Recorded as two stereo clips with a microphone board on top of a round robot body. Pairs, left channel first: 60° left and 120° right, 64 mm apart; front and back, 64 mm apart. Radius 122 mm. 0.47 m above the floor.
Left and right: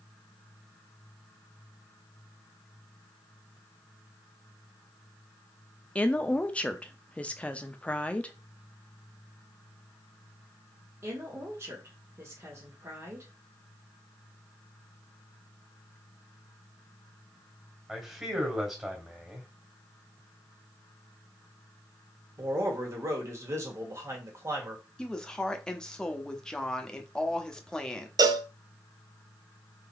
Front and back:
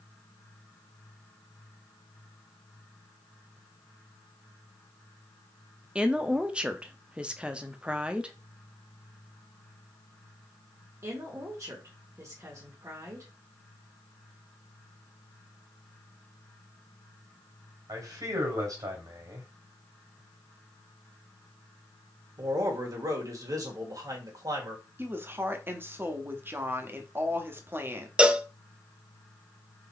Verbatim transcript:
"In the orchard," his cousin cried. "In the orchard," his cousin cried. "I fear lest I may." Moreover, the road is visible behind the climber. He was heart and soul with John in all his plan.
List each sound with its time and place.
6.0 s a woman speaking: 115° left, 0.7 m
11.0 s a woman speaking: 160° right, 1.7 m
17.9 s a man speaking: 165° left, 2.5 m
22.4 s a man speaking: 160° right, 1.8 m
25.0 s a woman speaking: 135° left, 1.1 m
28.2 s a cowbell: 105° right, 0.5 m